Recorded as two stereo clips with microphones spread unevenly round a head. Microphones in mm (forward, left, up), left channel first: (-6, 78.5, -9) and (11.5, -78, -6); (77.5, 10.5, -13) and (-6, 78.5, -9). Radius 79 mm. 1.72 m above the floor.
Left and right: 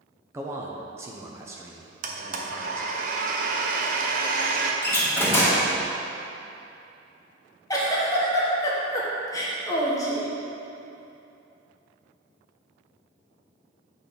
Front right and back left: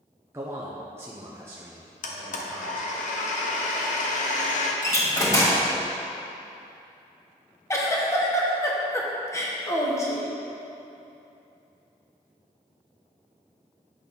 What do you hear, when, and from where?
0.3 s a man speaking: 155° right, 0.7 m
2.0 s a blender: 40° right, 0.9 m
4.8 s a door slam: 20° left, 1.7 m
7.7 s a giggle: 25° left, 1.3 m